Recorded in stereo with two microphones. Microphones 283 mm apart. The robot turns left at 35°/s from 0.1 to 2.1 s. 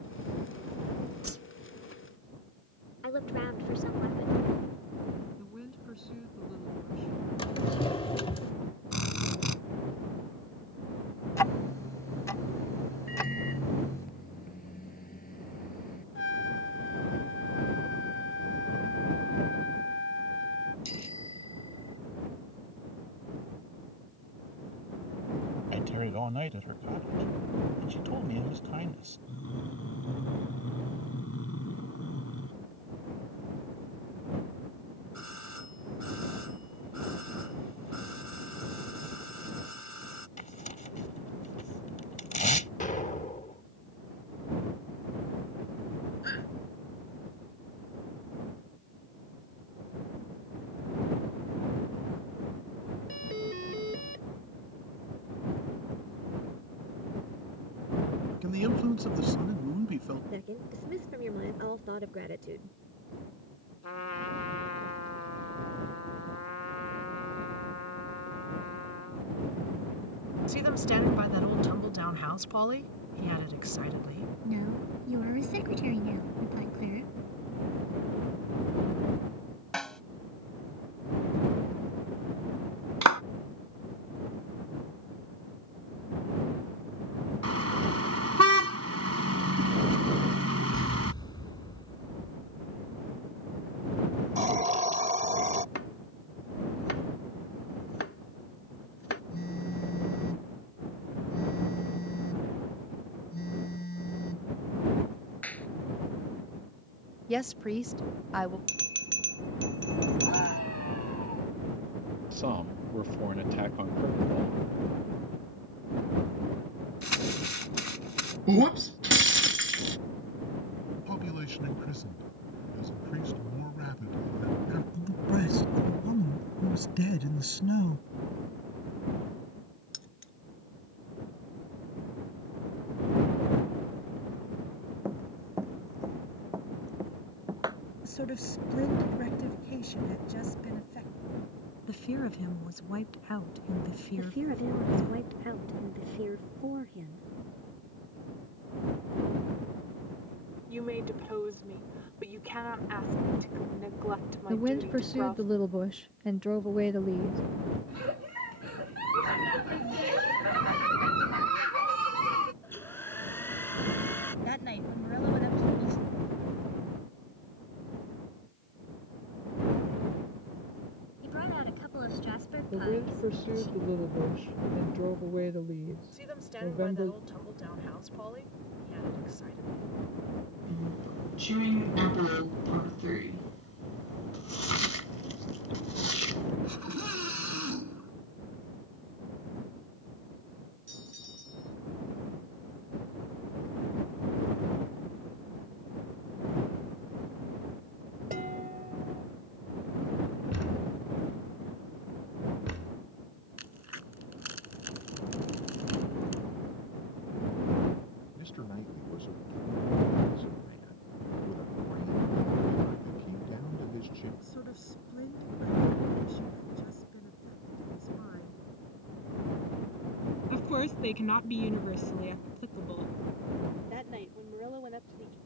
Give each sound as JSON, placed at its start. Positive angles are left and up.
{"t": 1.2, "sound": "a whoosh", "side_deg": -50}
{"t": 3.0, "sound": "a woman speaking", "side_deg": 55}
{"t": 5.4, "sound": "a woman speaking", "side_deg": 0}
{"t": 7.4, "sound": "a drawer", "side_deg": 20}
{"t": 8.9, "sound": "a drill", "side_deg": 85}
{"t": 11.4, "sound": "ticking", "side_deg": 10}
{"t": 13.1, "sound": "a microwave", "side_deg": 30}
{"t": 16.1, "sound": "a trumpet", "side_deg": 45}
{"t": 20.9, "sound": "a bicycle bell", "side_deg": 65}
{"t": 25.7, "sound": "a man speaking", "side_deg": -25}
{"t": 29.3, "sound": "breathing", "side_deg": 55}
{"t": 35.1, "sound": "a doorbell", "side_deg": -75}
{"t": 40.4, "sound": "tearing paper", "side_deg": 25}
{"t": 42.8, "sound": "an explosion", "side_deg": 25}
{"t": 46.2, "sound": "a shout", "side_deg": 35}
{"t": 53.1, "sound": "a doorbell", "side_deg": -45}
{"t": 58.4, "sound": "a man speaking", "side_deg": -65}
{"t": 60.3, "sound": "a woman speaking", "side_deg": -45}
{"t": 63.8, "sound": "a trumpet", "side_deg": 65}
{"t": 70.5, "sound": "a woman speaking", "side_deg": -85}
{"t": 74.4, "sound": "a woman speaking", "side_deg": -75}
{"t": 79.7, "sound": "a snare drum", "side_deg": 0}
{"t": 83.0, "sound": "a clap", "side_deg": -80}
{"t": 87.4, "sound": "a car horn", "side_deg": -55}
{"t": 90.7, "sound": "an explosion", "side_deg": 15}
{"t": 94.2, "sound": "a hiss", "side_deg": -25}
{"t": 95.8, "sound": "chopping", "side_deg": 55}
{"t": 99.3, "sound": "a phone buzzing", "side_deg": 35}
{"t": 105.4, "sound": "a clap", "side_deg": 5}
{"t": 107.3, "sound": "a woman speaking", "side_deg": 0}
{"t": 108.7, "sound": "a bell", "side_deg": -40}
{"t": 110.2, "sound": "a scream", "side_deg": -65}
{"t": 112.3, "sound": "a man speaking", "side_deg": -30}
{"t": 117.0, "sound": "crumpling", "side_deg": 75}
{"t": 118.5, "sound": "breaking glass", "side_deg": -45}
{"t": 121.1, "sound": "a man speaking", "side_deg": 70}
{"t": 124.9, "sound": "a man speaking", "side_deg": 60}
{"t": 129.9, "sound": "keys jangling", "side_deg": 45}
{"t": 135.1, "sound": "running footsteps", "side_deg": -5}
{"t": 138.0, "sound": "a woman speaking", "side_deg": 35}
{"t": 141.9, "sound": "a woman speaking", "side_deg": 60}
{"t": 144.2, "sound": "a woman speaking", "side_deg": -40}
{"t": 150.7, "sound": "a woman speaking", "side_deg": -5}
{"t": 154.5, "sound": "a woman speaking", "side_deg": 0}
{"t": 157.9, "sound": "a giggle", "side_deg": -60}
{"t": 162.6, "sound": "a hair dryer", "side_deg": 10}
{"t": 164.4, "sound": "a woman speaking", "side_deg": 40}
{"t": 171.2, "sound": "a woman speaking", "side_deg": 55}
{"t": 172.7, "sound": "a woman speaking", "side_deg": -30}
{"t": 176.1, "sound": "a woman speaking", "side_deg": 0}
{"t": 180.7, "sound": "chewing", "side_deg": -55}
{"t": 186.6, "sound": "a scream", "side_deg": -80}
{"t": 190.9, "sound": "a bell", "side_deg": -45}
{"t": 198.3, "sound": "dishes clattering", "side_deg": -30}
{"t": 200.5, "sound": "a thud", "side_deg": -60}
{"t": 203.6, "sound": "a crack", "side_deg": -70}
{"t": 208.4, "sound": "a man speaking", "side_deg": 15}
{"t": 214.4, "sound": "a woman speaking", "side_deg": 70}
{"t": 220.5, "sound": "a woman speaking", "side_deg": 25}
{"t": 223.9, "sound": "a woman speaking", "side_deg": -30}